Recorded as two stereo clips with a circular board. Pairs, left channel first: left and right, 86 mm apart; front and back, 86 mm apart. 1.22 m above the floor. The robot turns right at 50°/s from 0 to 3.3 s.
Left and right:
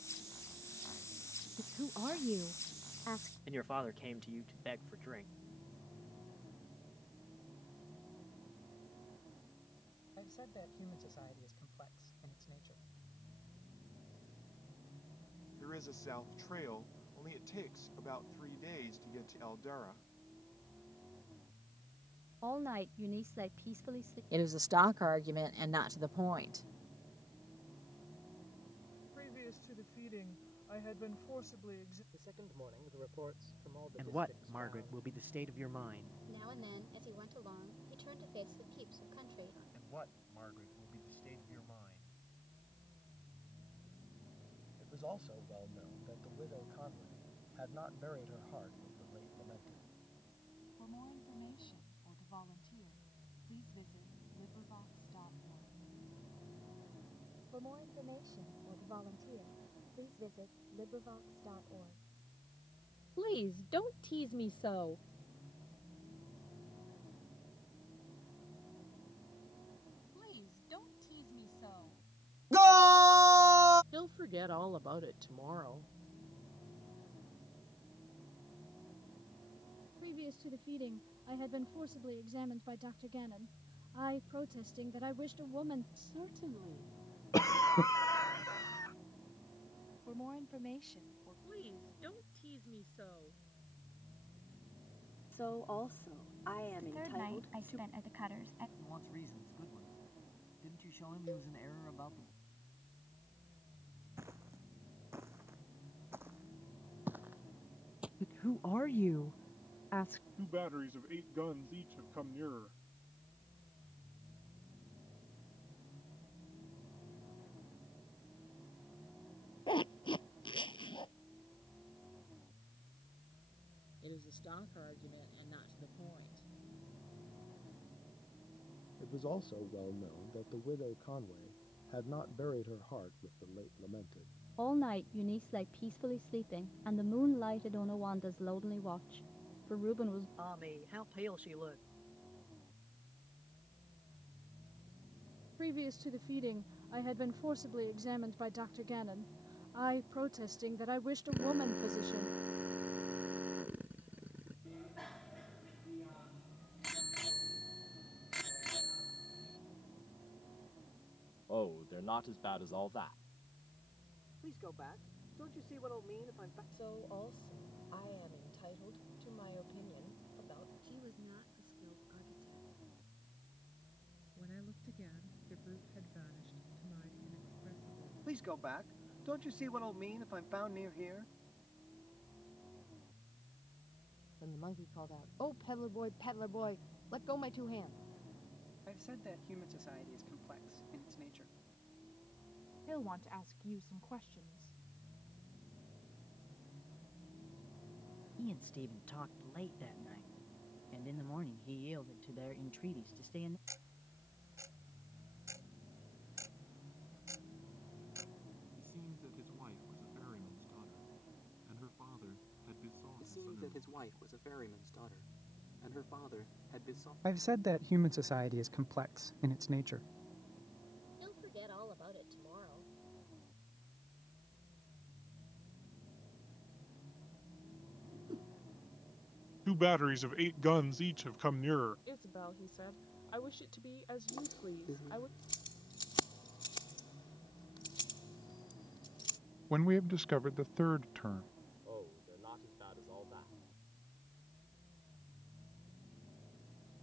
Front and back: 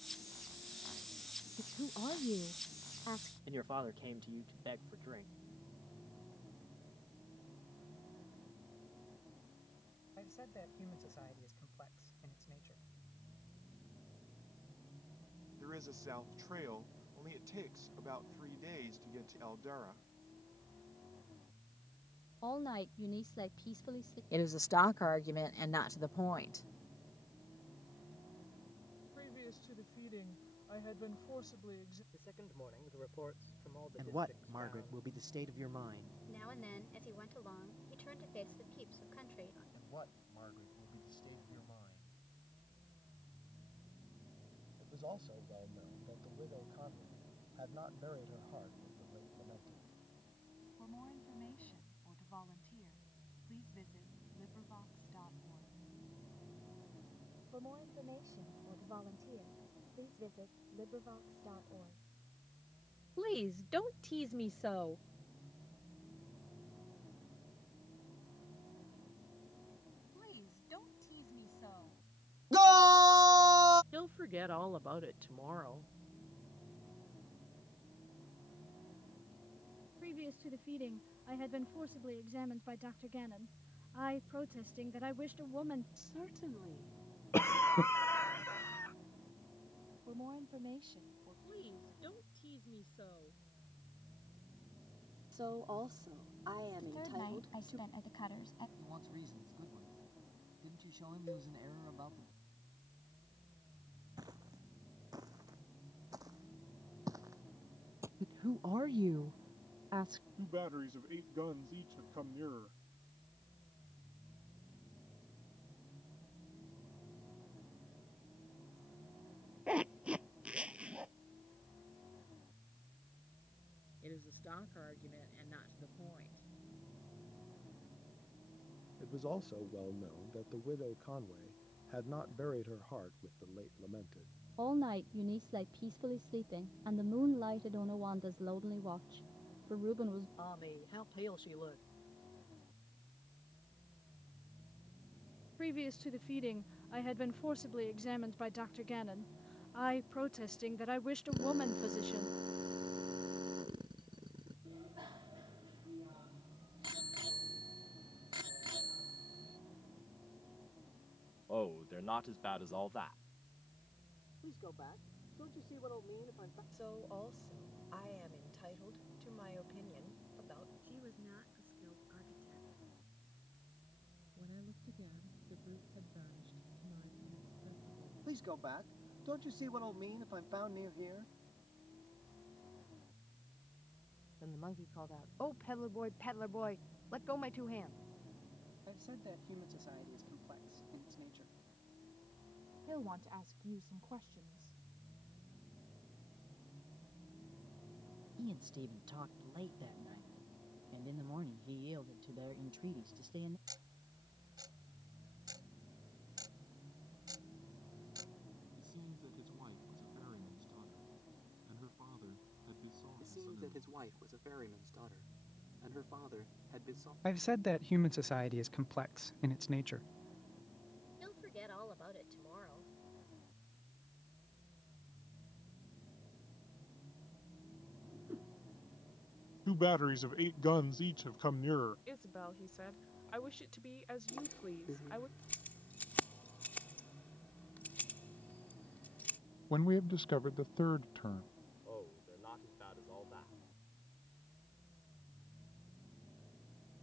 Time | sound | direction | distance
1.6 | a woman speaking | 40° right | ?
3.5 | a man speaking | 175° right | ?
10.2 | a man speaking | 55° left | ?
15.6 | a man speaking | 135° left | ?
22.4 | a woman speaking | 30° right | ?
24.3 | a woman speaking | 45° right | ?
29.1 | a woman speaking | 35° left | ?
32.1 | a man speaking | 65° right | ?
34.0 | a man speaking | 155° right | ?
36.3 | a woman speaking | 70° right | ?
39.7 | a man speaking | 20° left | ?
44.8 | a man speaking | 170° right | ?
50.8 | a woman speaking | 70° left | ?
57.5 | a woman speaking | 135° right | ?
63.2 | a woman speaking | 85° left | ?
70.2 | a woman speaking | 50° left | ?
72.5 | a shout | 145° right | ?
73.9 | a woman speaking | 110° right | ?
80.0 | a woman speaking | 110° right | ?
86.0 | a woman speaking | 100° right | ?
87.3 | a cough | 50° left | ?
90.1 | a woman speaking | 175° left | ?
91.4 | a woman speaking | 15° left | ?
95.3 | a woman speaking | 155° left | ?
96.8 | a woman speaking | 25° right | ?
98.8 | a man speaking | 155° left | ?
101.3 | a cowbell | 60° left | ?
104.2 | footsteps | 145° right | ?
108.2 | a woman speaking | 155° left | ?
110.4 | a man speaking | 155° right | ?
119.7 | a zipper | 105° left | ?
124.0 | a woman speaking | 70° left | ?
129.0 | a man speaking | 90° left | ?
134.6 | a woman speaking | 160° left | ?
140.4 | a man speaking | 20° right | ?
145.6 | a woman speaking | 80° right | ?
151.3 | a drill | 160° right | ?
154.7 | a bicycle bell | 175° left | ?
161.5 | a man speaking | 80° left | ?
164.4 | a man speaking | 10° left | ?
166.7 | a woman speaking | 90° left | ?
170.8 | a woman speaking | 115° right | ?
174.4 | a woman speaking | 175° left | ?
178.3 | a man speaking | 165° right | ?
184.4 | a woman speaking | 70° left | ?
188.9 | a man speaking | 170° right | ?
192.9 | a woman speaking | 160° left | ?
198.4 | a man speaking | 160° left | ?
203.7 | ticking | 145° right | ?
208.8 | a man speaking | 155° right | ?
213.2 | a man speaking | 135° left | ?
217.2 | a man speaking | 85° right | ?
221.2 | a woman speaking | 80° right | ?
228.0 | a whoosh | 115° right | ?
229.7 | a man speaking | straight ahead | ?
232.1 | a woman speaking | 80° left | ?
234.3 | keys jangling | 70° left | ?
239.7 | a man speaking | 10° right | ?
241.8 | a man speaking | 65° right | ?